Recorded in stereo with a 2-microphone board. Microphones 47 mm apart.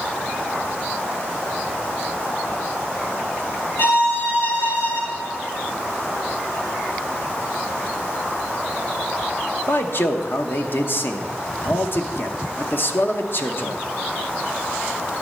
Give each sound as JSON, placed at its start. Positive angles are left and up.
{"t": 3.8, "sound": "a violin", "side_deg": 50, "distance_m": 4.5}
{"t": 9.7, "sound": "a man speaking", "side_deg": 50, "distance_m": 0.9}